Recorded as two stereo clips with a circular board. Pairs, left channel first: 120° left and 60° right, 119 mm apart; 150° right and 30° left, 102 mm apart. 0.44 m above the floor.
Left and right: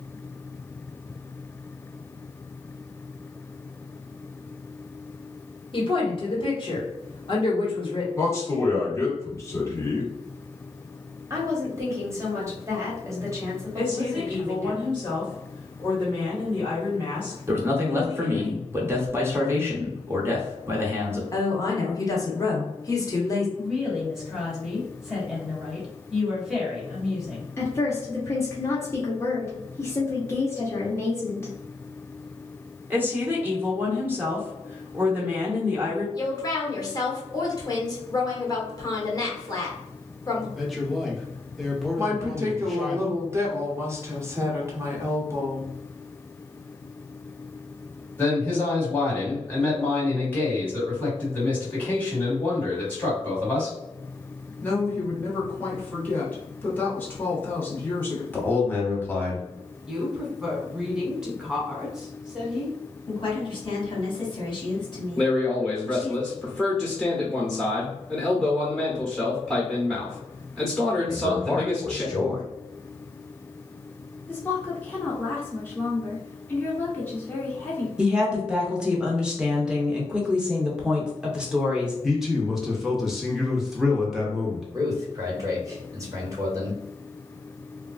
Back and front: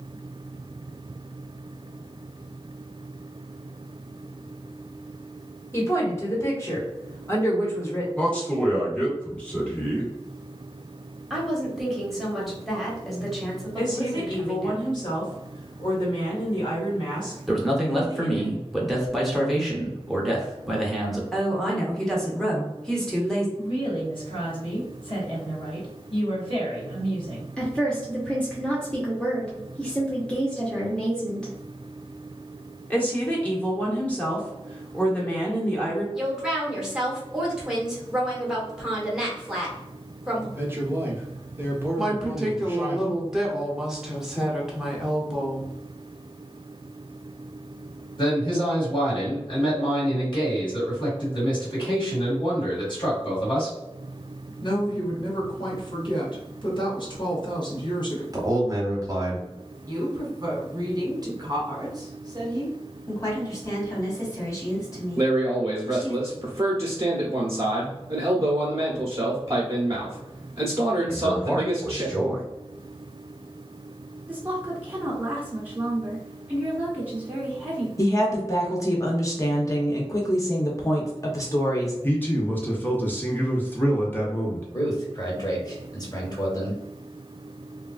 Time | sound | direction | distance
5.7 | a woman speaking | 155° left | 1.3 m
8.2 | a man speaking | 145° left | 1.1 m
11.3 | a woman speaking | 60° right | 1.1 m
13.8 | a woman speaking | 170° right | 1.7 m
17.5 | a man speaking | 60° right | 0.9 m
21.3 | a woman speaking | 130° left | 0.9 m
23.6 | a woman speaking | 145° right | 1.5 m
27.6 | a woman speaking | 145° left | 0.8 m
32.9 | a woman speaking | 100° right | 1.0 m
36.1 | a woman speaking | 110° left | 1.1 m
40.6 | a man speaking | 30° left | 0.7 m
42.0 | a woman speaking | 50° right | 0.8 m
48.2 | a man speaking | 170° right | 1.8 m
54.6 | a woman speaking | 170° right | 1.1 m
58.3 | a man speaking | 55° left | 1.0 m
59.9 | a woman speaking | 20° left | 1.2 m
63.1 | a woman speaking | 160° left | 1.6 m
65.2 | a man speaking | 30° left | 0.8 m
71.1 | a man speaking | 145° left | 1.6 m
74.3 | a woman speaking | 70° left | 0.8 m
78.0 | a woman speaking | 135° right | 0.8 m
82.0 | a man speaking | 140° right | 0.7 m
84.7 | a man speaking | 110° right | 1.3 m